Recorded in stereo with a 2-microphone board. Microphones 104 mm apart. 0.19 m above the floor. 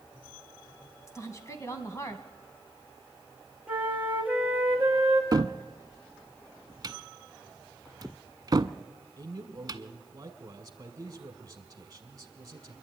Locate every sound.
1.1 s a woman speaking: 30° left (ahead or behind), 1.8 m
3.7 s a flute: 15° right (ahead or behind), 2.5 m
5.3 s a cupboard door: 45° right (ahead or behind), 0.6 m
9.2 s a man speaking: 35° right (ahead or behind), 1.8 m